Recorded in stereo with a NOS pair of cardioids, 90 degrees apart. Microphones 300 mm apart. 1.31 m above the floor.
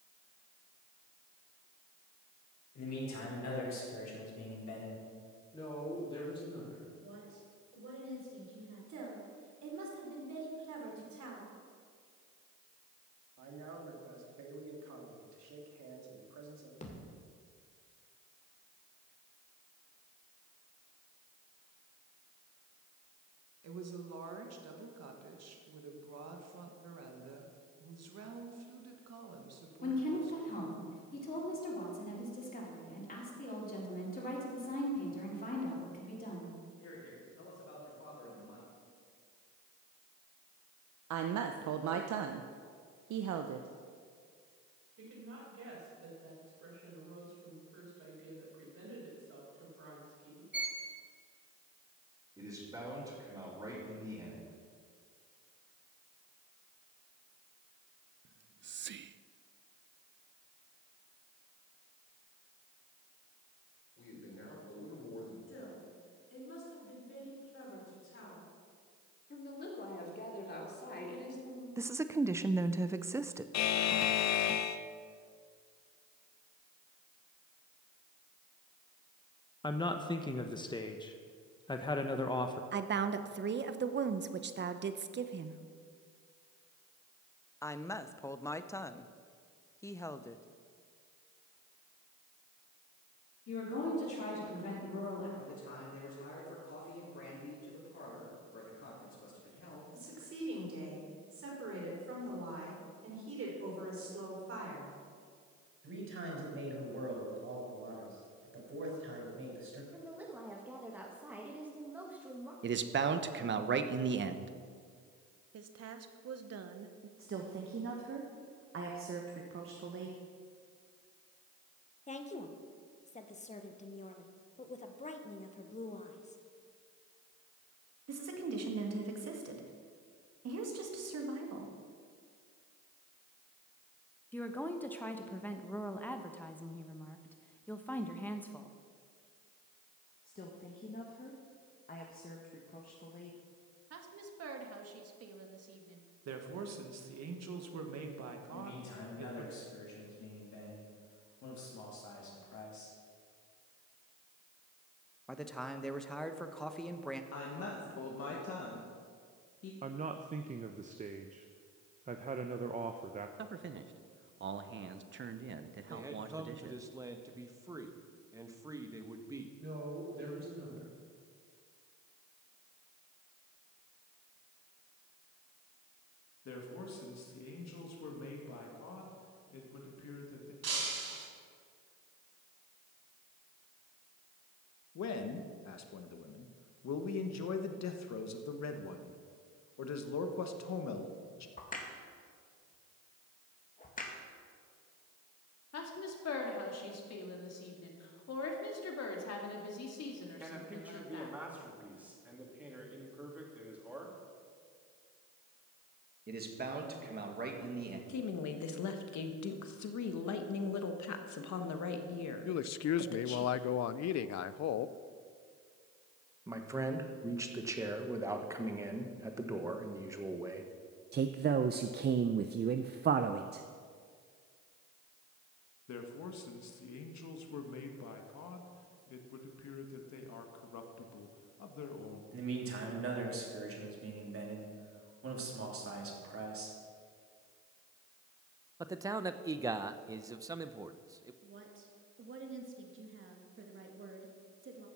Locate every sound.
2.8 s a man speaking: 60° left, 5.5 m; by 5.0 s 65° left, 4 m
5.5 s a man speaking: 15° left, 3.5 m
7.0 s a woman speaking: 50° right, 5.5 m
8.9 s a woman speaking: 70° right, 3.5 m
13.4 s a man speaking: 65° right, 3 m
16.8 s a thud: 25° left, 2 m
23.6 s a woman speaking: 60° right, 1.9 m
29.8 s a woman speaking: 30° left, 4.5 m
36.8 s a man speaking: 55° left, 6 m
41.1 s a woman speaking: 70° right, 0.8 m
45.0 s a woman speaking: 60° right, 5.5 m
50.5 s a violin: 5° right, 3 m
52.4 s a man speaking: 15° right, 3.5 m
58.2 s whispering: 40° right, 0.6 m
64.0 s a man speaking: 45° left, 4.5 m
65.5 s a woman speaking: 45° left, 5.5 m
69.3 s a woman speaking: 35° left, 3 m
71.8 s a woman speaking: 10° right, 0.5 m
73.5 s a buzzer: 65° left, 0.7 m
79.6 s a man speaking: 15° left, 0.8 m
82.7 s a woman speaking: 35° right, 1.0 m
87.6 s a woman speaking: 10° left, 0.7 m
93.5 s a woman speaking: 60° left, 4 m
95.4 s a man speaking: 50° left, 4.5 m
99.9 s a woman speaking: 50° right, 5 m
105.8 s a man speaking: 45° right, 5 m
109.9 s a woman speaking: 5° right, 1.6 m
112.6 s a man speaking: 40° right, 1.0 m
115.5 s a woman speaking: 55° right, 1.2 m
117.2 s a woman speaking: 45° right, 1.5 m
122.1 s a woman speaking: 25° left, 1.3 m
128.1 s a woman speaking: 55° right, 2.5 m
134.3 s a woman speaking: 5° left, 1.1 m
140.2 s a woman speaking: 30° left, 1.5 m
143.9 s a woman speaking: 50° right, 1.9 m
146.2 s a man speaking: 60° right, 1.8 m
148.5 s a man speaking: 70° left, 2.5 m
155.3 s a man speaking: straight ahead, 0.8 m
157.3 s a woman speaking: 55° left, 1.6 m
159.8 s a man speaking: 25° right, 0.7 m
163.4 s a man speaking: 40° right, 1.1 m
165.9 s a man speaking: 10° right, 1.3 m
169.6 s a man speaking: 45° right, 4.5 m
176.4 s a man speaking: 60° left, 2.5 m
180.6 s breaking glass: 60° right, 5 m
184.9 s a man speaking: 60° left, 1.3 m
191.6 s a crack: 25° left, 2 m
195.7 s a woman speaking: 55° left, 2.5 m
200.4 s a man speaking: 5° right, 3 m
206.3 s a man speaking: 30° right, 2 m
208.1 s a woman speaking: 70° left, 1.4 m
212.4 s a man speaking: 60° left, 0.6 m
216.5 s a man speaking: 10° right, 1.5 m
221.1 s a man speaking: 35° right, 0.6 m
225.9 s a man speaking: 65° left, 1.3 m
232.3 s a man speaking: 50° right, 3.5 m
238.8 s a man speaking: 10° right, 0.6 m
241.4 s a woman speaking: 40° right, 2.5 m